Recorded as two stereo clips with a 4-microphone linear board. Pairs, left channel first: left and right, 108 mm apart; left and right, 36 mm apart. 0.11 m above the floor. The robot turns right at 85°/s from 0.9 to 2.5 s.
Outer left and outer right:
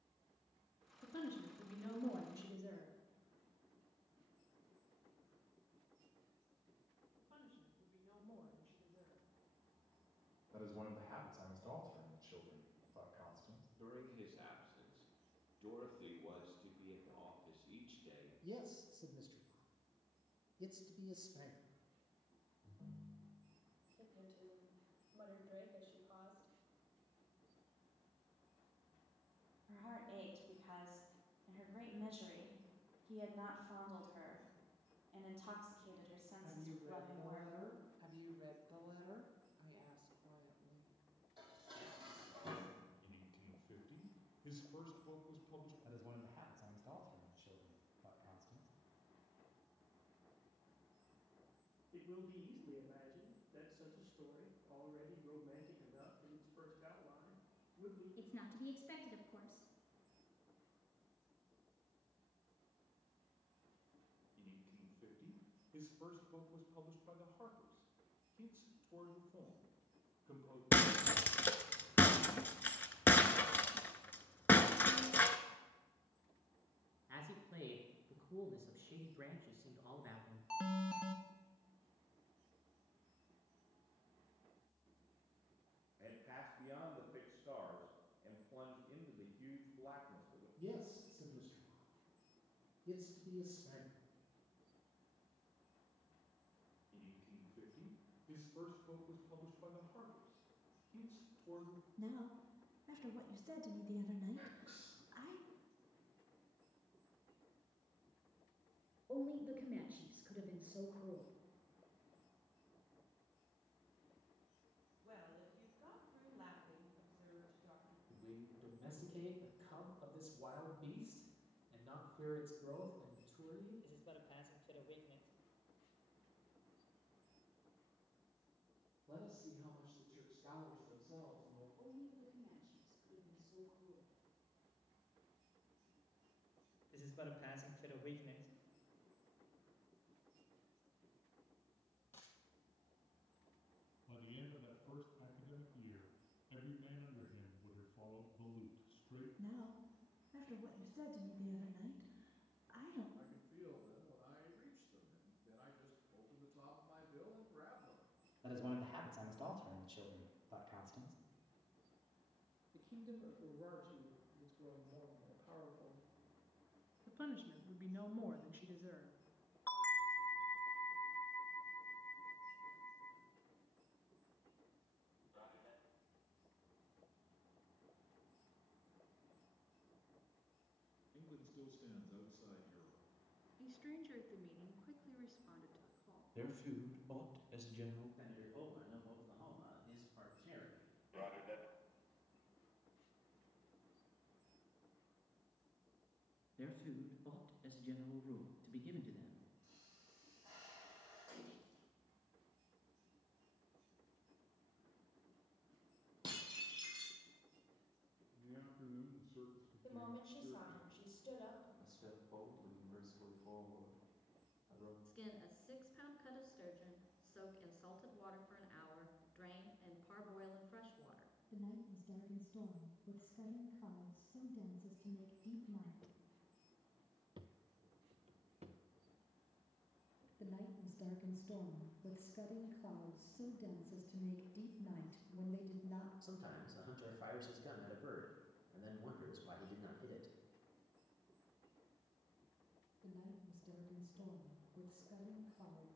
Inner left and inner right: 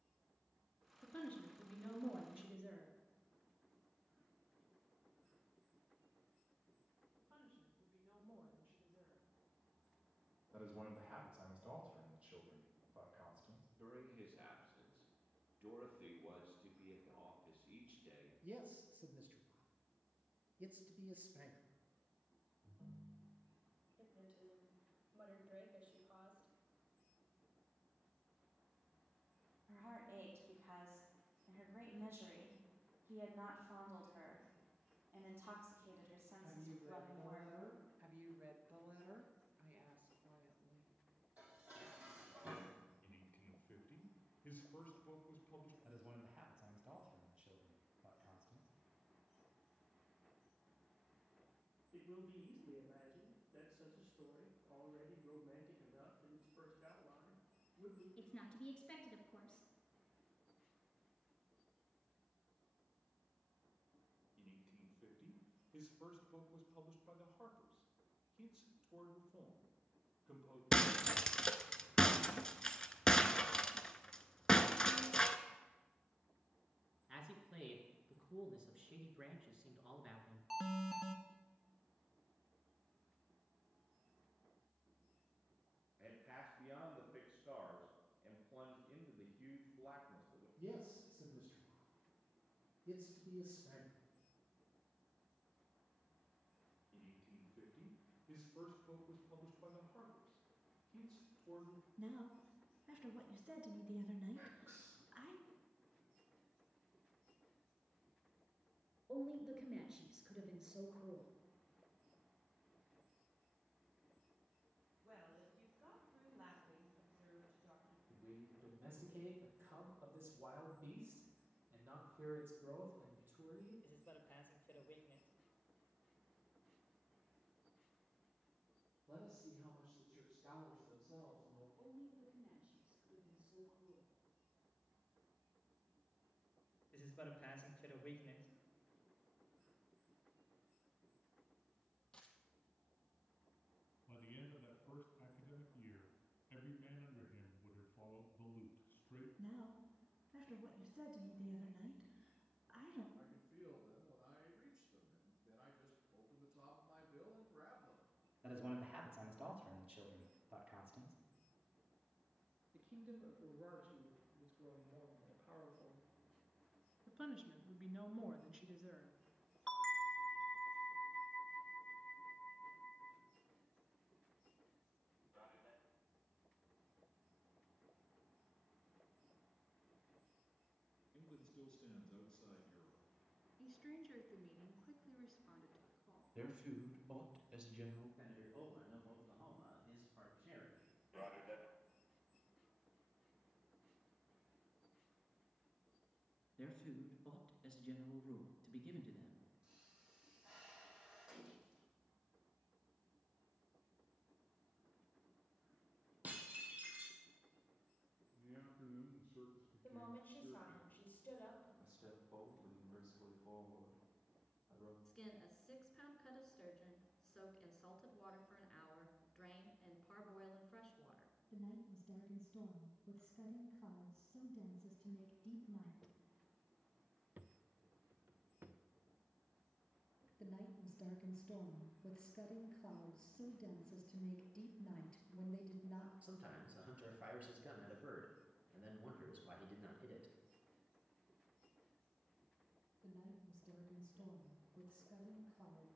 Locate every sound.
1.0 s a woman speaking: 115° left, 2.5 m; by 2.9 s 120° right, 2.5 m
7.2 s a woman speaking: 70° right (ahead or behind), 6 m
10.5 s a man speaking: 35° right (ahead or behind), 3.5 m
13.8 s a man speaking: 60° right (ahead or behind), 3 m
18.4 s a man speaking: 50° right (ahead or behind), 1.7 m
22.6 s a ringtone: 35° right (ahead or behind), 1.7 m
24.0 s a woman speaking: 40° right (ahead or behind), 3.5 m
29.7 s a woman speaking: 70° right (ahead or behind), 4 m
36.4 s a woman speaking: 60° right (ahead or behind), 5 m
38.0 s a woman speaking: 50° right (ahead or behind), 1.8 m
41.4 s dishes clattering: 50° right (ahead or behind), 2.5 m
43.0 s a man speaking: 40° left (ahead or behind), 2.0 m
45.8 s a man speaking: 30° right (ahead or behind), 2.5 m
51.9 s a man speaking: 40° right (ahead or behind), 5.5 m
58.2 s a woman speaking: 20° left (ahead or behind), 1.5 m
64.4 s a man speaking: 20° right (ahead or behind), 2.5 m
70.7 s breaking glass: 20° left (ahead or behind), 0.5 m
77.1 s a man speaking: 20° right (ahead or behind), 1.8 m
80.5 s an alarm: 10° right (ahead or behind), 0.9 m
86.0 s a man speaking: 30° right (ahead or behind), 1.9 m
90.6 s a man speaking: 55° right (ahead or behind), 3 m
96.9 s a man speaking: 10° right (ahead or behind), 2.5 m
102.0 s a woman speaking: 35° right (ahead or behind), 1.9 m
104.3 s whispering: 70° right (ahead or behind), 4 m
109.1 s a woman speaking: 15° right (ahead or behind), 1.7 m
115.0 s a woman speaking: 50° right (ahead or behind), 5.5 m
118.1 s a man speaking: 65° right (ahead or behind), 3.5 m
123.8 s a man speaking: 45° left (ahead or behind), 1.9 m
129.1 s a woman speaking: 40° right (ahead or behind), 4 m
131.8 s a woman speaking: 35° right (ahead or behind), 3.5 m
136.9 s a man speaking: 30° left (ahead or behind), 2 m
142.1 s a dropped coin: 20° left (ahead or behind), 1.4 m
144.1 s a man speaking: 55° left (ahead or behind), 2 m
149.4 s a woman speaking: 25° right (ahead or behind), 1.7 m
153.2 s a man speaking: 20° right (ahead or behind), 5.5 m
158.4 s a man speaking: 45° right (ahead or behind), 2.5 m
162.7 s a woman speaking: 35° right (ahead or behind), 1.9 m
167.1 s a woman speaking: 20° right (ahead or behind), 1.2 m
169.7 s a bell: 20° left (ahead or behind), 0.7 m
175.3 s a man speaking: 55° right (ahead or behind), 3 m
181.1 s a man speaking: 15° left (ahead or behind), 1.9 m
183.6 s a woman speaking: centre (ahead or behind), 1.2 m
186.3 s a man speaking: 25° right (ahead or behind), 2 m
188.2 s a man speaking: 45° right (ahead or behind), 5 m
191.1 s a man speaking: 10° right (ahead or behind), 1.7 m
196.6 s a man speaking: 15° left (ahead or behind), 1.6 m
199.6 s a pop: 30° right (ahead or behind), 5.5 m
206.2 s dishes clattering: 45° right (ahead or behind), 2 m
208.3 s a man speaking: 40° right (ahead or behind), 1.8 m
209.8 s a woman speaking: 40° left (ahead or behind), 2 m
211.8 s a man speaking: 40° right (ahead or behind), 4 m
215.1 s a woman speaking: 10° left (ahead or behind), 1.4 m
221.5 s a woman speaking: 10° left (ahead or behind), 2.5 m
226.0 s footsteps: 5° left (ahead or behind), 1.0 m; by 230.3 s 55° right (ahead or behind), 1.9 m
230.4 s a woman speaking: 20° left (ahead or behind), 1.7 m
236.2 s a man speaking: 40° right (ahead or behind), 2.5 m
243.0 s a woman speaking: 50° right (ahead or behind), 4 m